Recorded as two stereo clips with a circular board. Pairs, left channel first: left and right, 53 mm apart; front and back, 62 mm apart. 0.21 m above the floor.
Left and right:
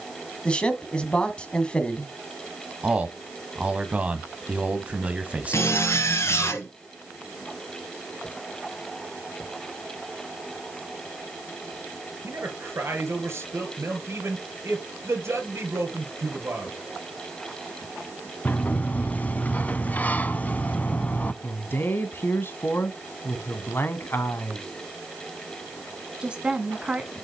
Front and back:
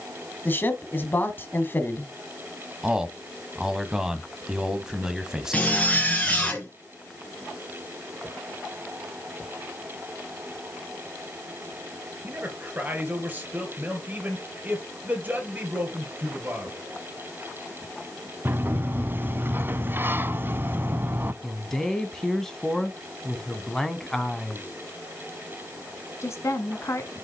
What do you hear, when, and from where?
0.5 s a man speaking: 35° left, 1.6 m
2.8 s a man speaking: 115° right, 1.2 m
5.5 s a zipper: 70° left, 3 m
12.2 s a man speaking: 120° right, 3 m
18.4 s a sliding door: 140° left, 0.6 m
21.4 s a man speaking: 85° left, 1.3 m
26.2 s a woman speaking: 20° right, 1.8 m